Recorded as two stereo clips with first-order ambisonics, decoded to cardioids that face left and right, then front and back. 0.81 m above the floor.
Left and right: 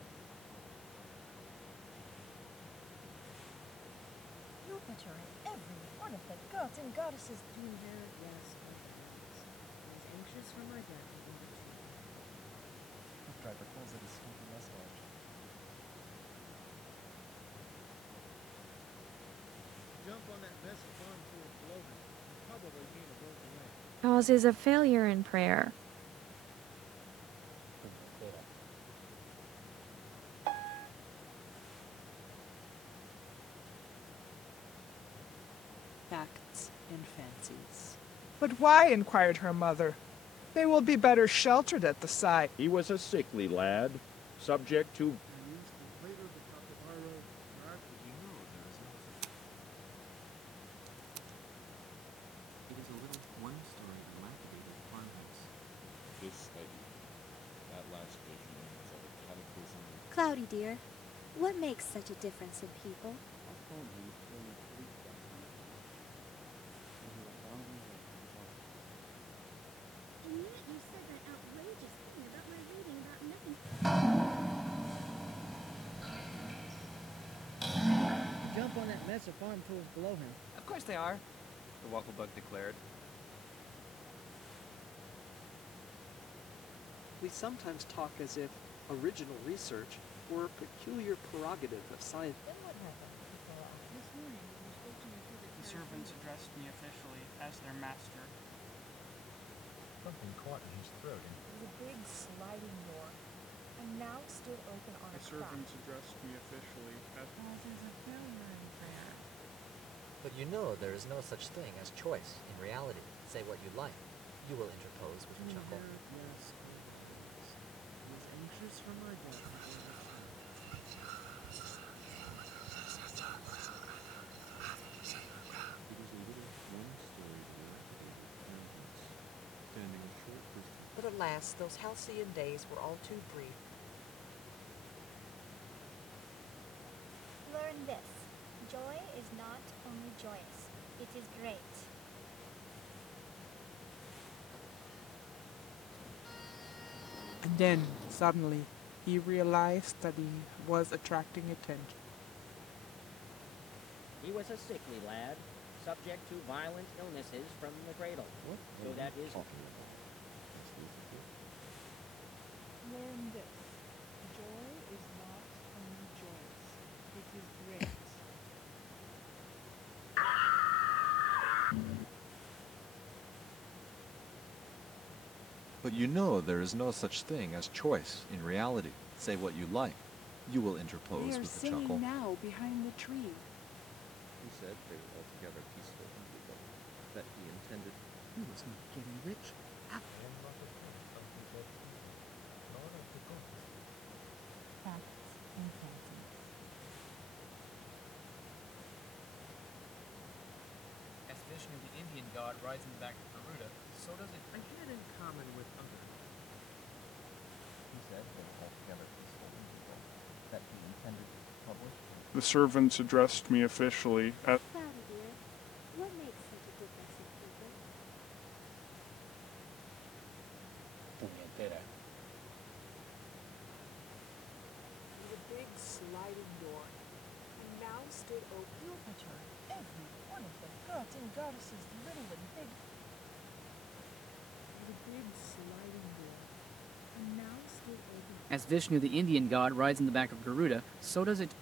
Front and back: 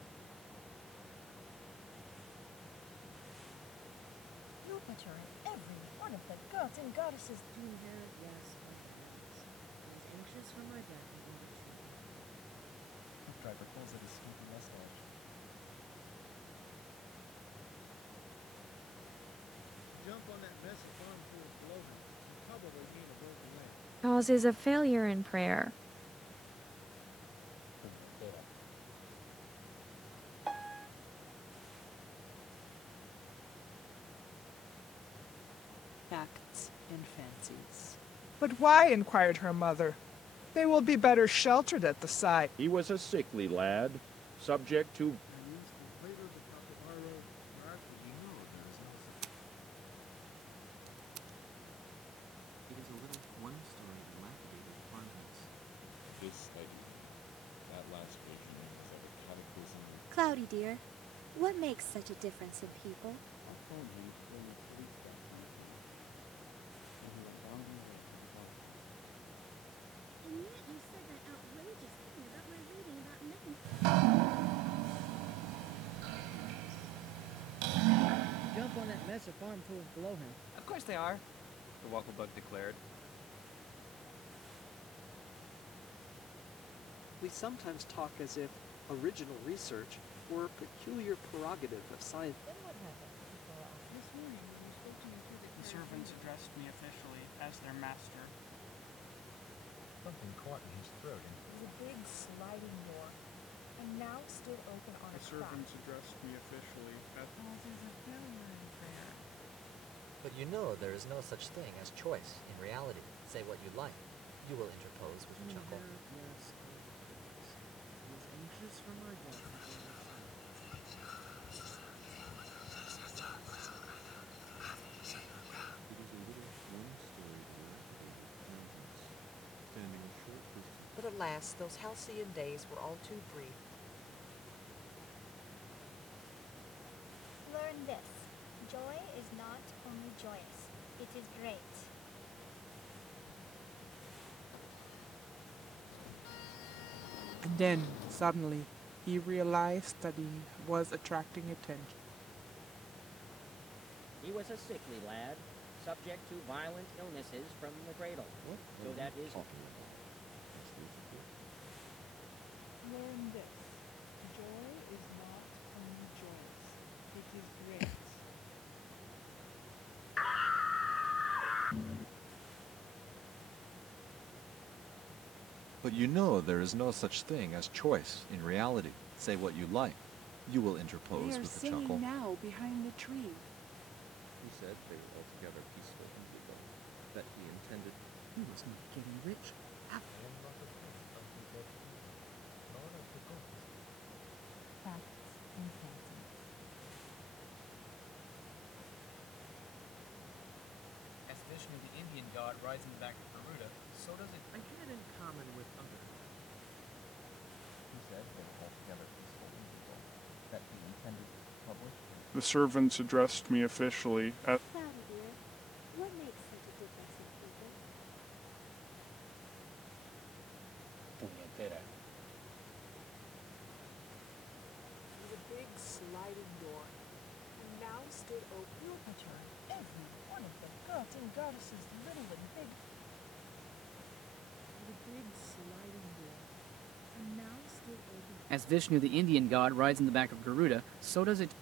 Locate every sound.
4.6 s a woman speaking: 10° left
7.5 s a woman speaking: 130° left
13.3 s a man speaking: 10° right
19.9 s a man speaking: 20° left
24.0 s a woman speaking: 95° right
27.8 s a man speaking: 35° right
30.5 s a piano: 100° right
36.1 s a woman speaking: 40° left
38.4 s a woman speaking: 50° left
42.6 s a man speaking: 125° left
45.3 s a man speaking: 35° right
47.9 s a man speaking: 20° left
49.2 s scissors: 130° right
52.7 s a man speaking: 115° right
56.1 s a man speaking: 10° left
60.1 s a woman speaking: 150° left
63.5 s a man speaking: 5° right
70.2 s a woman speaking: 110° right
73.7 s dripping: straight behind
78.4 s a man speaking: 105° right
80.5 s a man speaking: 35° left
87.2 s a man speaking: 45° left
92.5 s a woman speaking: 100° left
93.9 s a woman speaking: straight ahead
95.6 s a man speaking: straight ahead
100.0 s a man speaking: 55° left
101.5 s a woman speaking: 20° right
105.1 s a man speaking: 15° right
107.4 s a woman speaking: 60° right
110.2 s a man speaking: 140° right
115.3 s a woman speaking: 105° right
119.3 s whispering: 65° right
125.9 s a man speaking: 130° right
131.0 s a woman speaking: 75° left
137.5 s a woman speaking: 35° right
143.3 s a sliding door: 10° left
147.4 s a woman speaking: 110° left
154.2 s a man speaking: 105° left
158.4 s a man speaking: 125° right
162.8 s a woman speaking: straight ahead
167.8 s a thud: 25° left
170.2 s a scream: 75° left
175.8 s a man speaking: 170° right
181.2 s a woman speaking: 125° left
184.4 s a man speaking: 160° right
188.4 s a woman speaking: 175° right
190.1 s a man speaking: 65° left
194.8 s a woman speaking: 65° right
201.3 s a man speaking: 15° left
204.5 s a man speaking: 120° left
207.9 s a man speaking: 55° left
212.3 s a man speaking: 95° left
214.7 s a woman speaking: 40° left
221.2 s a man speaking: 115° right
225.2 s a woman speaking: 60° left
228.8 s a woman speaking: 5° right
234.7 s a woman speaking: 95° left
238.5 s a man speaking: 160° right